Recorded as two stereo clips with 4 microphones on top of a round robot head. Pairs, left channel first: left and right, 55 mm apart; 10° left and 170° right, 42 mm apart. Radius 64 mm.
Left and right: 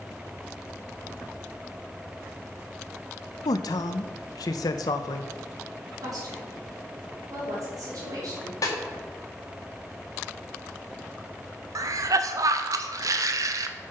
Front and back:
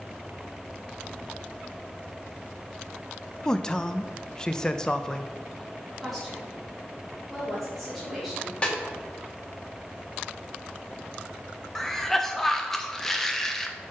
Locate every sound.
3.5 s a man speaking: 85° left, 0.7 m
6.0 s a woman speaking: 80° right, 4 m
8.6 s a snare drum: 70° left, 2 m
11.8 s a cough: 70° right, 1.0 m